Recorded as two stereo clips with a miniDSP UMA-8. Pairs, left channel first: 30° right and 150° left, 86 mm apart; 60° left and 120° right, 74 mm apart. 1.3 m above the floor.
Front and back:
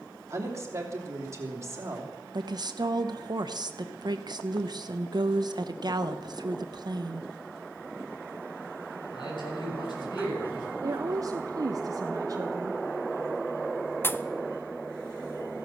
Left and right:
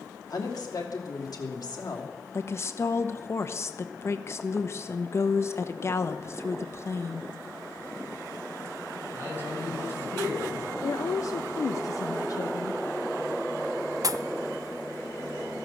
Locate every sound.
0.3 s a woman speaking: 95° left, 3 m
2.3 s a woman speaking: 115° left, 1.1 m
9.1 s a man speaking: straight ahead, 6.5 m
10.8 s a woman speaking: 105° left, 0.5 m
14.0 s a pop: 90° right, 0.5 m